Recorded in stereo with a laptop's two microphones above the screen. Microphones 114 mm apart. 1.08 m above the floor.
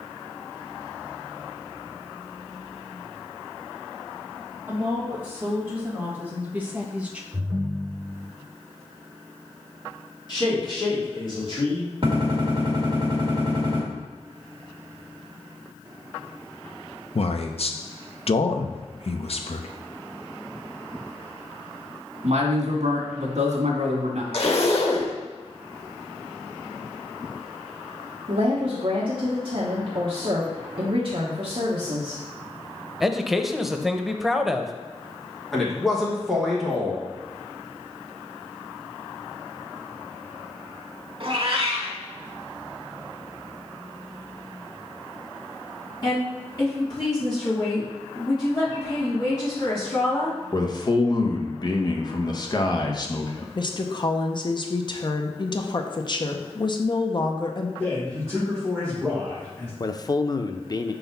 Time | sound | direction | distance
4.7 | a woman speaking | 15° right (ahead or behind) | 2.5 m
7.3 | a ringtone | 85° right | 1.8 m
10.3 | a man speaking | 40° left (ahead or behind) | 2.5 m
12.0 | a gunshot | 50° right (ahead or behind) | 1.9 m
17.1 | a man speaking | 60° left (ahead or behind) | 0.6 m
22.2 | a man speaking | 80° right | 1.6 m
24.3 | a zipper | 55° left (ahead or behind) | 1.4 m
28.3 | a woman speaking | 50° right (ahead or behind) | 0.9 m
33.0 | a man speaking | centre (ahead or behind) | 0.7 m
35.5 | a man speaking | centre (ahead or behind) | 1.0 m
41.2 | a cat meowing | 50° right (ahead or behind) | 1.2 m
46.0 | a woman speaking | 40° left (ahead or behind) | 2 m
50.5 | a man speaking | 35° left (ahead or behind) | 0.7 m
53.5 | a woman speaking | 40° left (ahead or behind) | 0.6 m
57.8 | a man speaking | 10° left (ahead or behind) | 3 m
59.8 | a man speaking | 35° left (ahead or behind) | 0.5 m